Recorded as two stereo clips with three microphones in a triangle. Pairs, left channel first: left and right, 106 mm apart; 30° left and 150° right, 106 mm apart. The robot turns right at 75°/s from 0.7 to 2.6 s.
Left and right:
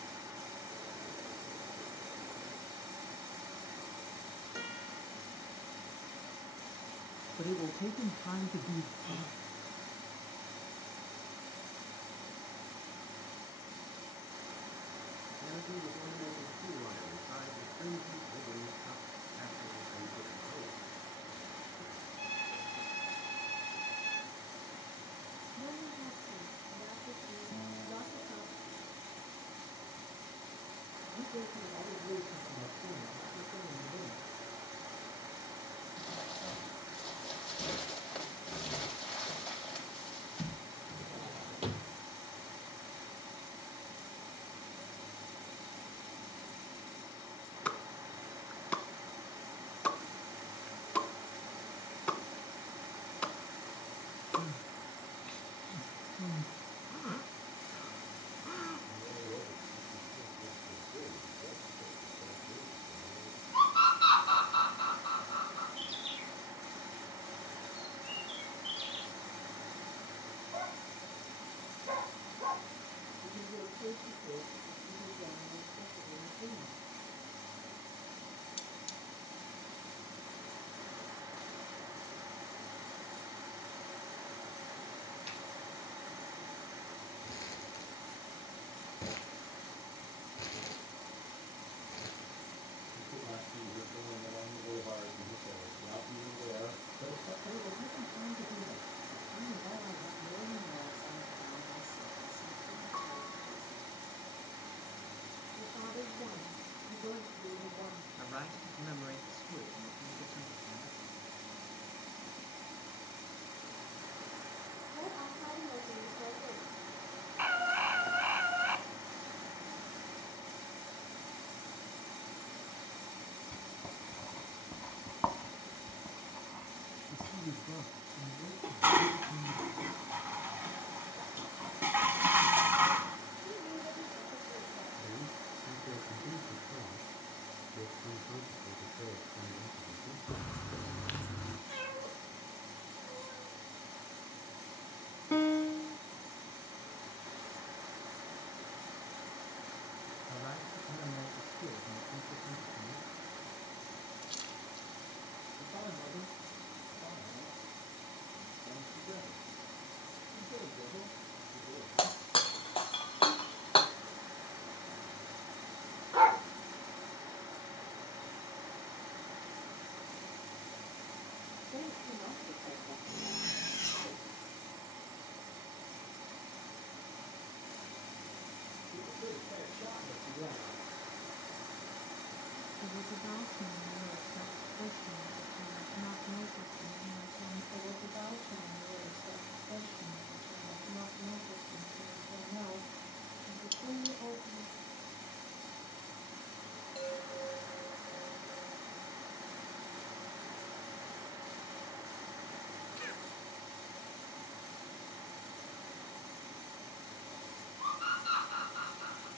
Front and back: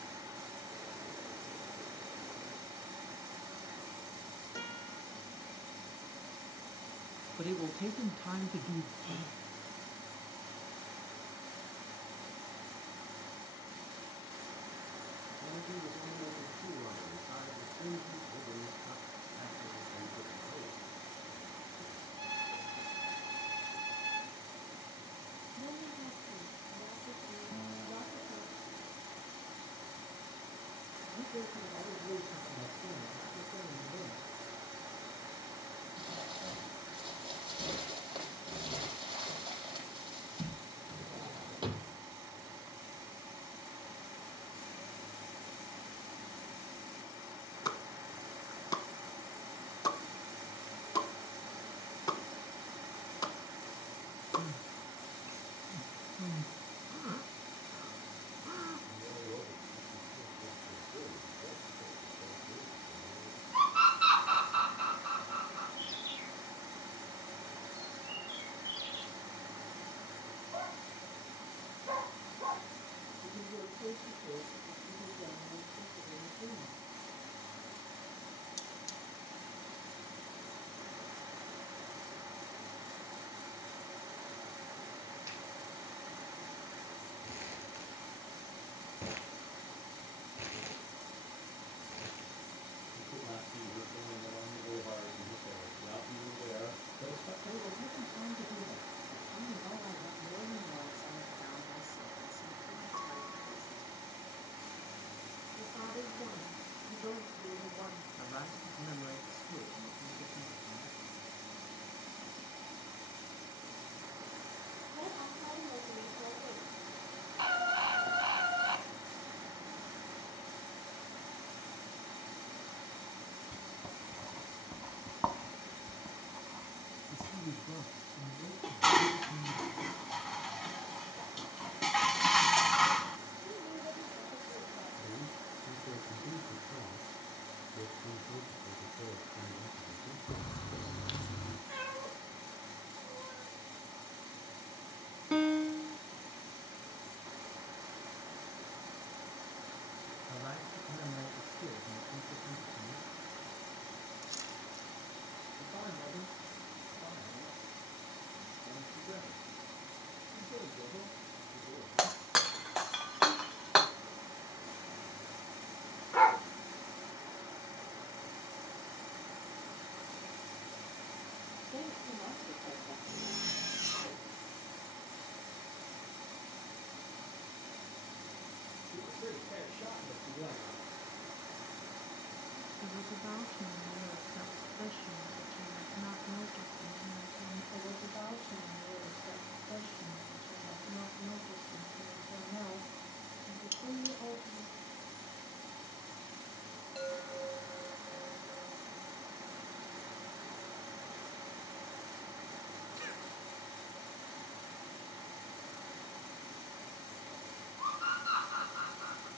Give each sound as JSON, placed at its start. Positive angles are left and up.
{"t": 4.5, "sound": "a guitar", "azimuth_deg": -30, "distance_m": 3.0}
{"t": 7.4, "sound": "a woman speaking", "azimuth_deg": 140, "distance_m": 1.2}
{"t": 9.0, "sound": "a gasp", "azimuth_deg": -125, "distance_m": 4.0}
{"t": 15.3, "sound": "a man speaking", "azimuth_deg": -150, "distance_m": 2.5}
{"t": 22.2, "sound": "a violin", "azimuth_deg": -105, "distance_m": 3.5}
{"t": 25.6, "sound": "a woman speaking", "azimuth_deg": -135, "distance_m": 2.5}
{"t": 27.5, "sound": "a guitar", "azimuth_deg": 110, "distance_m": 2.5}
{"t": 31.1, "sound": "a man speaking", "azimuth_deg": -75, "distance_m": 3.5}
{"t": 36.0, "sound": "crumpling", "azimuth_deg": 175, "distance_m": 5.5}
{"t": 40.9, "sound": "a drawer", "azimuth_deg": -110, "distance_m": 1.8}
{"t": 47.6, "sound": "a pop", "azimuth_deg": 20, "distance_m": 1.6}
{"t": 54.4, "sound": "crying", "azimuth_deg": 165, "distance_m": 0.9}
{"t": 58.9, "sound": "a man speaking", "azimuth_deg": 155, "distance_m": 4.5}
{"t": 63.5, "sound": "a scream", "azimuth_deg": 135, "distance_m": 3.0}
{"t": 65.8, "sound": "a bird", "azimuth_deg": -90, "distance_m": 7.5}
{"t": 70.5, "sound": "a dog barking", "azimuth_deg": -105, "distance_m": 4.5}
{"t": 73.2, "sound": "a woman speaking", "azimuth_deg": -85, "distance_m": 4.0}
{"t": 78.6, "sound": "cutlery clinking", "azimuth_deg": 85, "distance_m": 1.7}
{"t": 85.3, "sound": "a finger snap", "azimuth_deg": -90, "distance_m": 6.0}
{"t": 87.2, "sound": "crumpling", "azimuth_deg": 145, "distance_m": 2.5}
{"t": 93.0, "sound": "a man speaking", "azimuth_deg": -55, "distance_m": 3.5}
{"t": 97.4, "sound": "a woman speaking", "azimuth_deg": -90, "distance_m": 8.0}
{"t": 100.2, "sound": "a woman speaking", "azimuth_deg": 85, "distance_m": 2.5}
{"t": 102.9, "sound": "a piano", "azimuth_deg": -155, "distance_m": 3.0}
{"t": 105.6, "sound": "a woman speaking", "azimuth_deg": -85, "distance_m": 8.0}
{"t": 108.2, "sound": "a man speaking", "azimuth_deg": 0, "distance_m": 2.0}
{"t": 114.9, "sound": "a woman speaking", "azimuth_deg": -150, "distance_m": 4.5}
{"t": 117.4, "sound": "a scream", "azimuth_deg": -155, "distance_m": 1.8}
{"t": 123.5, "sound": "writing", "azimuth_deg": 150, "distance_m": 1.6}
{"t": 127.1, "sound": "a man speaking", "azimuth_deg": 25, "distance_m": 1.6}
{"t": 128.6, "sound": "dishes clattering", "azimuth_deg": -55, "distance_m": 0.7}
{"t": 133.4, "sound": "a woman speaking", "azimuth_deg": -115, "distance_m": 4.5}
{"t": 135.0, "sound": "a man speaking", "azimuth_deg": 15, "distance_m": 2.0}
{"t": 140.3, "sound": "a bird", "azimuth_deg": 25, "distance_m": 1.0}
{"t": 141.7, "sound": "a cat meowing", "azimuth_deg": -80, "distance_m": 4.5}
{"t": 145.3, "sound": "a piano", "azimuth_deg": 135, "distance_m": 0.7}
{"t": 150.3, "sound": "a man speaking", "azimuth_deg": 135, "distance_m": 1.9}
{"t": 154.2, "sound": "a splash", "azimuth_deg": -100, "distance_m": 1.0}
{"t": 155.6, "sound": "a man speaking", "azimuth_deg": -105, "distance_m": 2.5}
{"t": 162.0, "sound": "breaking glass", "azimuth_deg": 125, "distance_m": 1.9}
{"t": 166.1, "sound": "a dog barking", "azimuth_deg": -50, "distance_m": 7.0}
{"t": 171.7, "sound": "a woman speaking", "azimuth_deg": -80, "distance_m": 7.0}
{"t": 173.1, "sound": "a zipper", "azimuth_deg": 150, "distance_m": 2.5}
{"t": 178.9, "sound": "a man speaking", "azimuth_deg": -60, "distance_m": 4.0}
{"t": 182.8, "sound": "a woman speaking", "azimuth_deg": 135, "distance_m": 1.4}
{"t": 187.7, "sound": "a woman speaking", "azimuth_deg": -50, "distance_m": 5.5}
{"t": 193.7, "sound": "cutlery clinking", "azimuth_deg": -85, "distance_m": 1.2}
{"t": 196.9, "sound": "a chime", "azimuth_deg": 120, "distance_m": 2.5}
{"t": 203.0, "sound": "a cough", "azimuth_deg": 155, "distance_m": 3.0}
{"t": 207.8, "sound": "a scream", "azimuth_deg": -90, "distance_m": 5.0}